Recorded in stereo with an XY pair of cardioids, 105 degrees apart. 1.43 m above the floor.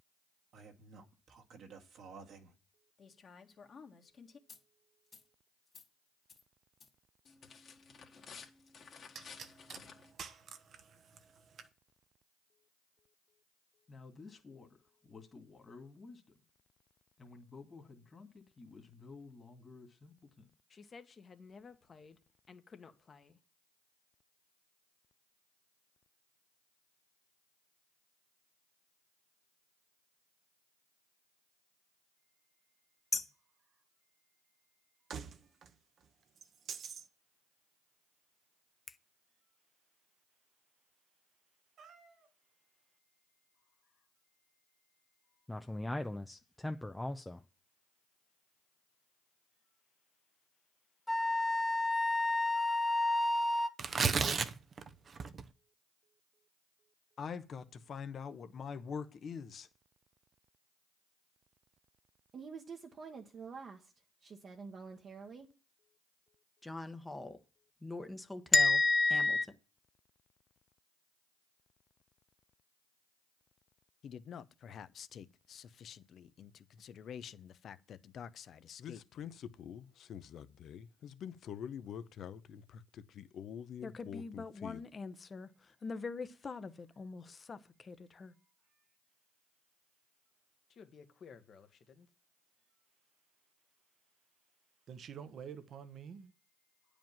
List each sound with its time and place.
0.5 s a man speaking: 65° right, 1.7 m
3.0 s a woman speaking: 45° left, 1.8 m
4.5 s a dropped coin: 35° left, 2.5 m
7.2 s tearing paper: 45° left, 1.9 m
9.2 s a pop: 55° right, 1.0 m
13.9 s a man speaking: 25° left, 2 m
20.7 s a woman speaking: 35° left, 1.3 m
33.1 s hammering: 25° left, 1.6 m
35.1 s keys jangling: 55° right, 0.8 m
38.9 s a finger snap: 25° left, 0.6 m
41.8 s a cat meowing: 65° right, 2.5 m
45.5 s a man speaking: 5° left, 0.5 m
51.1 s a flute: 10° left, 0.9 m
53.8 s tearing paper: 40° right, 0.7 m
57.2 s a man speaking: 45° left, 0.9 m
62.3 s a woman speaking: 45° right, 1.1 m
66.6 s a woman speaking: 10° left, 1.0 m
68.5 s a bell: 20° left, 0.6 m
74.0 s a man speaking: 55° left, 0.7 m
78.8 s a man speaking: 60° left, 0.8 m
83.8 s a woman speaking: 30° left, 0.9 m
90.7 s a man speaking: 50° left, 1.4 m
94.9 s a man speaking: 55° right, 1.1 m